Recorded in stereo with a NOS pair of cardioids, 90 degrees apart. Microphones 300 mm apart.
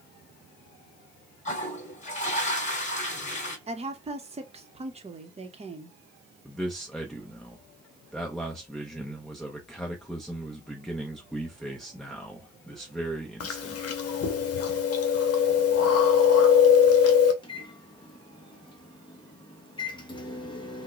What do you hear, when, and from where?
1.4 s a toilet flushing: 25° left, 2.5 m
3.7 s a woman speaking: 25° right, 0.9 m
6.5 s a man speaking: straight ahead, 0.7 m
13.4 s chewing: 60° left, 1.0 m
17.4 s a microwave: 15° left, 0.9 m